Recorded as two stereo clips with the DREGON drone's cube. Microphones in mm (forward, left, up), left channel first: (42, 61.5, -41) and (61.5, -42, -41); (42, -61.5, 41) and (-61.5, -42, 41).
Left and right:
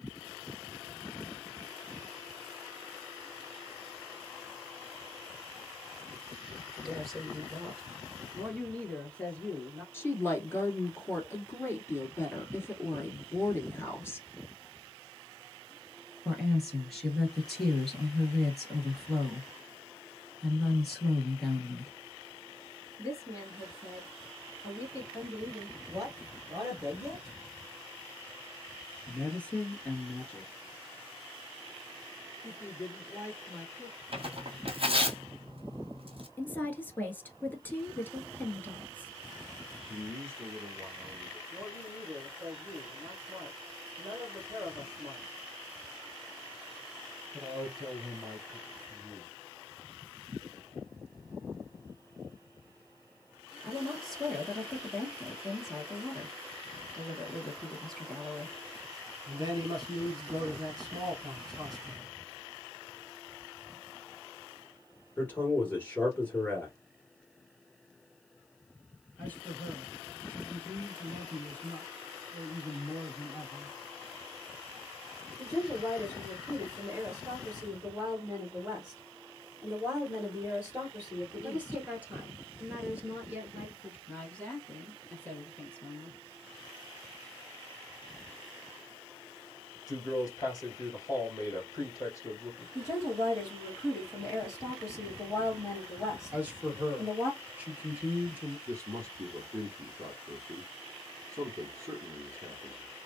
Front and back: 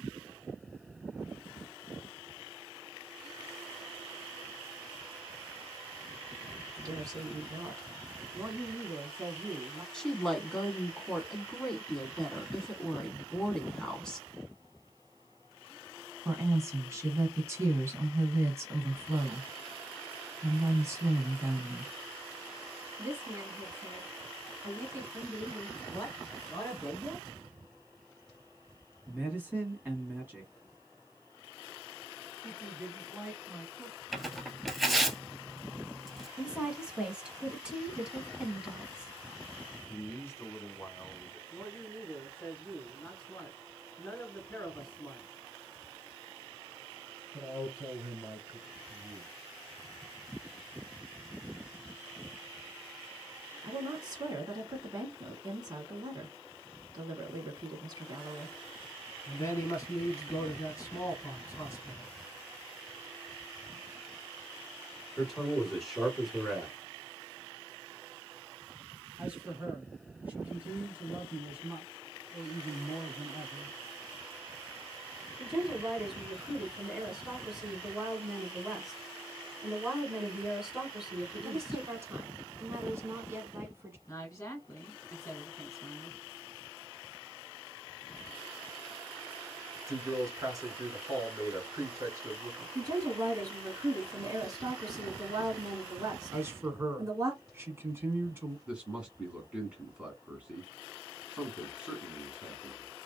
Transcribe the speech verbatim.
Dare I say my God? Nor you neither, says you. She'd like Garden Court a great deal better if it were a boarding house. For answer, she let the tears on her lids overflow and run slowly downward. This man had said, a wicked, unbelieving, what? Not a good yet? Medicine and magic. If you didn't like my cook. Inside his waist were the two little penny dogs. Mused a little while. Nor you neither, says you, not smart. None of the pair of us smart. But I'll tell him I cook for you. I will not swear that I put the banknote inside the letter, deliberately repeated Mister Galloway. And then he must needs go to that smallpox hospital. Her tongue was as sharp as her act. As for her, she continued to love him as much, or even more than ever. The gentle riders were recruited from the aristocracy of the wild men of the West, and the wild men of the aristocracy of the East. Let us take our time. The matter is not yet ripe for... Not exactly, I said with a faint smile. Two girls passing through the hall made a pretext of looking. The gentle riders were recruited from the aristocracy of the wild men of the West. As for her, and the what? She continued to... This must be what into, thought Percy. Something certainly is happening.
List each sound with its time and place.
6.7 s a woman speaking: 170° right, 1.9 m
8.3 s a man speaking: 160° left, 1.1 m
9.9 s a woman speaking: 65° left, 1.2 m
16.2 s a woman speaking: 175° right, 1.2 m
23.0 s a woman speaking: 130° left, 1.6 m
25.9 s a man speaking: 50° right, 1.3 m
29.1 s a man speaking: 155° left, 1.3 m
32.4 s a woman speaking: 100° left, 1.3 m
34.1 s tearing paper: 100° right, 1.0 m
36.4 s a woman speaking: 105° left, 1.0 m
39.9 s a man speaking: 45° right, 1.6 m
41.5 s a man speaking: 65° right, 1.6 m
47.3 s a man speaking: 165° right, 2 m
53.6 s a woman speaking: 175° right, 1.4 m
59.3 s a man speaking: 60° right, 1.4 m
65.2 s a man speaking: 80° left, 1.8 m
69.2 s a man speaking: 135° left, 1.4 m
75.4 s a woman speaking: 110° right, 1.7 m
81.4 s a woman speaking: 140° right, 1.2 m
84.1 s a woman speaking: 30° left, 1.7 m
89.9 s a man speaking: 135° left, 2 m
92.8 s a woman speaking: 145° left, 2 m
96.3 s a man speaking: 140° right, 1.2 m
98.7 s a man speaking: 120° right, 1.8 m